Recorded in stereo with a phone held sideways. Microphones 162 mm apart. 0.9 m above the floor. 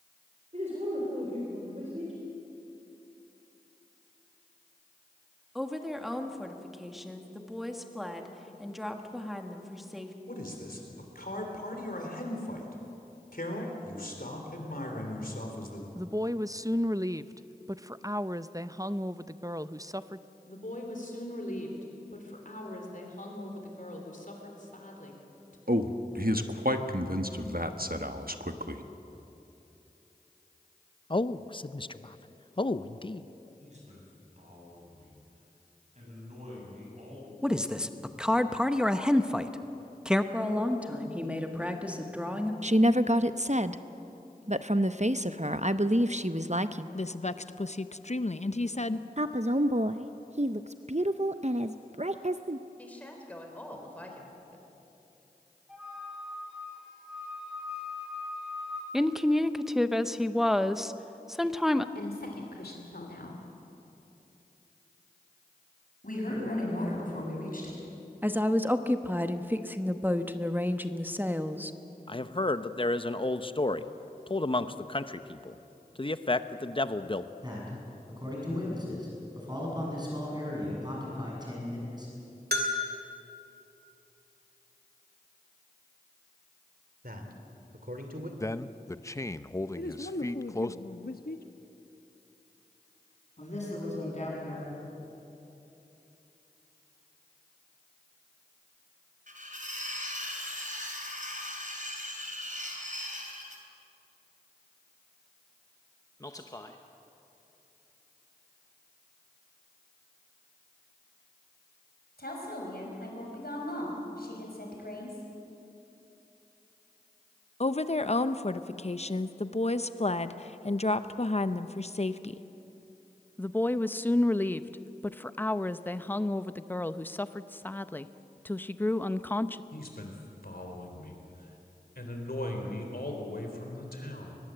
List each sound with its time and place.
0.5 s a man speaking: 45° right (ahead or behind), 3.5 m
5.5 s a woman speaking: centre (ahead or behind), 1.8 m
10.3 s a man speaking: 65° left (ahead or behind), 4 m
15.9 s a woman speaking: 20° right (ahead or behind), 0.5 m
20.5 s a woman speaking: 55° left (ahead or behind), 3.5 m
25.7 s a man speaking: 65° right (ahead or behind), 1.3 m
31.1 s a man speaking: 30° left (ahead or behind), 0.6 m
33.6 s a man speaking: 45° right (ahead or behind), 8 m
37.4 s a man speaking: 5° right (ahead or behind), 0.8 m
40.3 s a woman speaking: 10° right (ahead or behind), 2.0 m
42.6 s a woman speaking: 45° right (ahead or behind), 0.7 m
46.9 s a woman speaking: 45° left (ahead or behind), 0.7 m
49.2 s a woman speaking: 45° right (ahead or behind), 0.5 m
52.8 s a woman speaking: 10° left (ahead or behind), 4 m
55.7 s a flute: 5° right (ahead or behind), 4 m
58.9 s a woman speaking: 5° right (ahead or behind), 0.7 m
62.0 s a woman speaking: 75° left (ahead or behind), 2 m
66.0 s a woman speaking: 60° left (ahead or behind), 7.5 m
68.2 s a woman speaking: 10° right (ahead or behind), 0.9 m
72.1 s a man speaking: 35° left (ahead or behind), 0.7 m
77.4 s a man speaking: 25° right (ahead or behind), 6.5 m
82.5 s a bell: 85° right, 3 m
87.0 s a man speaking: 65° right (ahead or behind), 2.5 m
88.4 s a man speaking: 20° left (ahead or behind), 0.6 m
89.8 s a man speaking: 70° left (ahead or behind), 1.0 m
93.4 s a man speaking: 45° left (ahead or behind), 7.5 m
99.3 s cutlery clinking: 55° right (ahead or behind), 3 m
106.2 s a man speaking: 20° left (ahead or behind), 0.8 m
112.2 s a woman speaking: 75° left (ahead or behind), 6 m
117.6 s a woman speaking: 40° left (ahead or behind), 0.7 m
123.4 s a woman speaking: 10° left (ahead or behind), 0.6 m
129.7 s a man speaking: 70° left (ahead or behind), 3.5 m